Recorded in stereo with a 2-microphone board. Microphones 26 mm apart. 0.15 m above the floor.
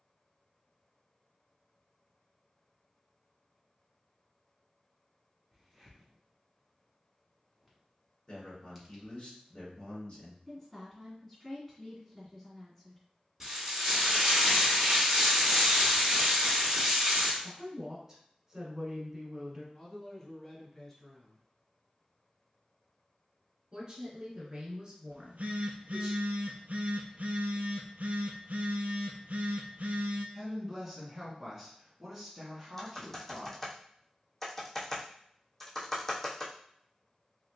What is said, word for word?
Tendrapati loosed their bonds and Since that, I am constrained to leave his letters unanswered. By what? Said William, bewildered. All the letters were read and passed around. Fortunately, the rain was warm. Heaven bless and help us. What a stout heart you've got.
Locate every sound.
5.5 s a crack: 10° right (ahead or behind), 1.1 m
8.3 s a man speaking: 25° left (ahead or behind), 2.0 m
10.5 s a woman speaking: 5° left (ahead or behind), 1.7 m
13.4 s frying: 20° right (ahead or behind), 1.6 m
17.4 s a woman speaking: 25° right (ahead or behind), 1.4 m
19.7 s a man speaking: 15° left (ahead or behind), 1.1 m
23.7 s a woman speaking: 30° right (ahead or behind), 1.4 m
25.1 s a phone buzzing: 80° right, 0.6 m
30.4 s a man speaking: 10° right (ahead or behind), 1.4 m
32.8 s typing on a keyboard: 10° left (ahead or behind), 1.2 m